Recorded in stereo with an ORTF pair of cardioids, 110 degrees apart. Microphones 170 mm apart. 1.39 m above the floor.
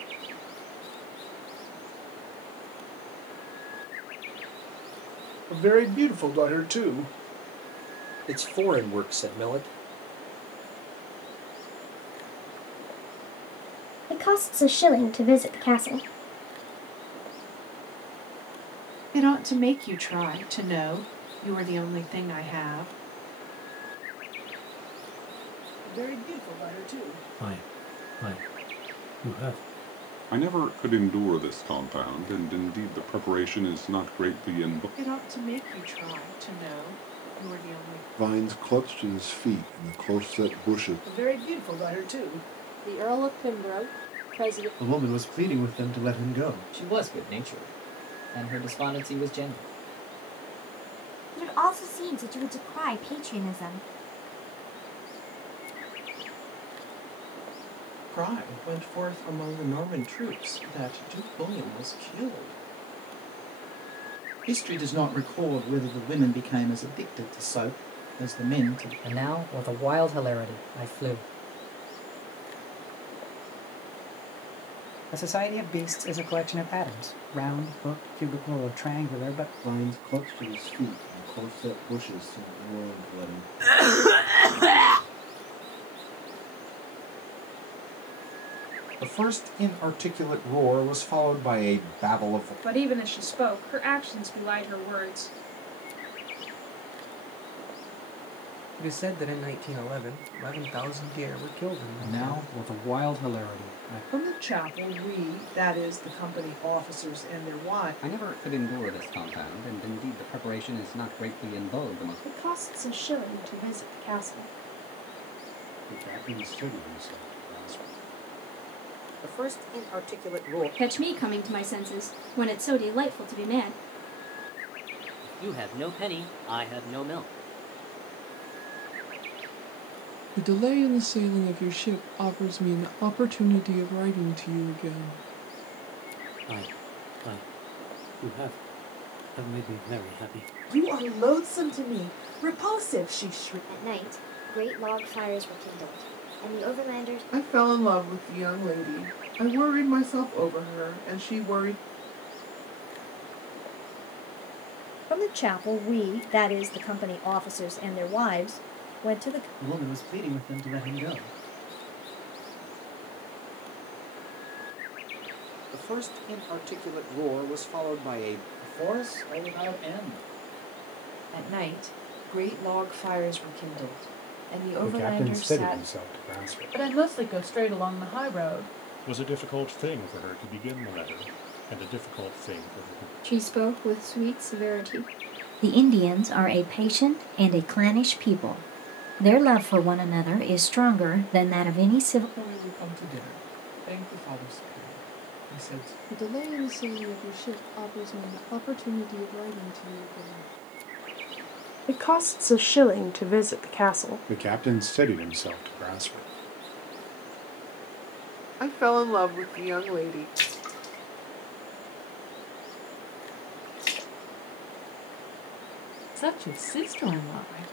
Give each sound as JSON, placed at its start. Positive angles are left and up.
{"t": 5.5, "sound": "a man speaking", "azimuth_deg": -45, "distance_m": 0.8}
{"t": 8.3, "sound": "a man speaking", "azimuth_deg": -40, "distance_m": 0.8}
{"t": 14.1, "sound": "a woman speaking", "azimuth_deg": 20, "distance_m": 0.6}
{"t": 19.1, "sound": "a woman speaking", "azimuth_deg": -65, "distance_m": 1.1}
{"t": 25.9, "sound": "a man speaking", "azimuth_deg": -60, "distance_m": 1.0}
{"t": 27.4, "sound": "a man speaking", "azimuth_deg": 5, "distance_m": 0.9}
{"t": 30.3, "sound": "a man speaking", "azimuth_deg": -55, "distance_m": 0.6}
{"t": 35.0, "sound": "a woman speaking", "azimuth_deg": -65, "distance_m": 1.0}
{"t": 38.2, "sound": "a man speaking", "azimuth_deg": -60, "distance_m": 0.7}
{"t": 41.1, "sound": "a man speaking", "azimuth_deg": -65, "distance_m": 1.0}
{"t": 42.9, "sound": "a woman speaking", "azimuth_deg": -25, "distance_m": 0.6}
{"t": 44.8, "sound": "a man speaking", "azimuth_deg": -55, "distance_m": 1.0}
{"t": 46.7, "sound": "a man speaking", "azimuth_deg": -60, "distance_m": 1.0}
{"t": 51.4, "sound": "a woman speaking", "azimuth_deg": 5, "distance_m": 1.0}
{"t": 58.1, "sound": "a woman speaking", "azimuth_deg": -60, "distance_m": 1.1}
{"t": 64.5, "sound": "a man speaking", "azimuth_deg": -65, "distance_m": 1.1}
{"t": 69.0, "sound": "a man speaking", "azimuth_deg": -15, "distance_m": 0.8}
{"t": 75.1, "sound": "a man speaking", "azimuth_deg": 15, "distance_m": 0.7}
{"t": 79.6, "sound": "a man speaking", "azimuth_deg": -65, "distance_m": 1.1}
{"t": 83.6, "sound": "a cough", "azimuth_deg": -15, "distance_m": 0.6}
{"t": 89.0, "sound": "a man speaking", "azimuth_deg": -40, "distance_m": 0.9}
{"t": 92.6, "sound": "a woman speaking", "azimuth_deg": -65, "distance_m": 1.1}
{"t": 98.8, "sound": "a man speaking", "azimuth_deg": -15, "distance_m": 0.9}
{"t": 102.0, "sound": "a man speaking", "azimuth_deg": 25, "distance_m": 0.7}
{"t": 104.1, "sound": "a woman speaking", "azimuth_deg": -70, "distance_m": 1.1}
{"t": 108.0, "sound": "a man speaking", "azimuth_deg": 30, "distance_m": 0.6}
{"t": 112.2, "sound": "a woman speaking", "azimuth_deg": -40, "distance_m": 0.9}
{"t": 115.9, "sound": "a man speaking", "azimuth_deg": -65, "distance_m": 1.2}
{"t": 119.2, "sound": "a man speaking", "azimuth_deg": -15, "distance_m": 0.7}
{"t": 120.8, "sound": "a woman speaking", "azimuth_deg": -60, "distance_m": 1.1}
{"t": 125.2, "sound": "a man speaking", "azimuth_deg": -10, "distance_m": 0.5}
{"t": 130.4, "sound": "a woman speaking", "azimuth_deg": -70, "distance_m": 0.5}
{"t": 136.5, "sound": "a man speaking", "azimuth_deg": -55, "distance_m": 0.7}
{"t": 140.7, "sound": "a woman speaking", "azimuth_deg": -20, "distance_m": 0.9}
{"t": 143.7, "sound": "a woman speaking", "azimuth_deg": -45, "distance_m": 0.8}
{"t": 147.3, "sound": "a woman speaking", "azimuth_deg": -70, "distance_m": 1.0}
{"t": 155.1, "sound": "a woman speaking", "azimuth_deg": 40, "distance_m": 0.5}
{"t": 159.6, "sound": "a man speaking", "azimuth_deg": -70, "distance_m": 1.2}
{"t": 165.7, "sound": "a man speaking", "azimuth_deg": -35, "distance_m": 0.6}
{"t": 168.6, "sound": "a man speaking", "azimuth_deg": -65, "distance_m": 1.0}
{"t": 171.3, "sound": "a woman speaking", "azimuth_deg": -55, "distance_m": 1.0}
{"t": 174.8, "sound": "a man speaking", "azimuth_deg": -10, "distance_m": 0.7}
{"t": 176.7, "sound": "a woman speaking", "azimuth_deg": -5, "distance_m": 0.8}
{"t": 179.1, "sound": "a man speaking", "azimuth_deg": 35, "distance_m": 0.5}
{"t": 183.2, "sound": "a woman speaking", "azimuth_deg": -70, "distance_m": 0.9}
{"t": 185.6, "sound": "a woman speaking", "azimuth_deg": -70, "distance_m": 0.6}
{"t": 192.4, "sound": "a woman speaking", "azimuth_deg": -70, "distance_m": 1.1}
{"t": 196.1, "sound": "a woman speaking", "azimuth_deg": 20, "distance_m": 0.6}
{"t": 201.9, "sound": "a woman speaking", "azimuth_deg": 15, "distance_m": 0.5}
{"t": 204.3, "sound": "a man speaking", "azimuth_deg": -65, "distance_m": 0.7}
{"t": 208.6, "sound": "a woman speaking", "azimuth_deg": -5, "distance_m": 0.6}
{"t": 210.4, "sound": "a splash", "azimuth_deg": 25, "distance_m": 0.7}
{"t": 216.2, "sound": "a woman speaking", "azimuth_deg": 65, "distance_m": 0.5}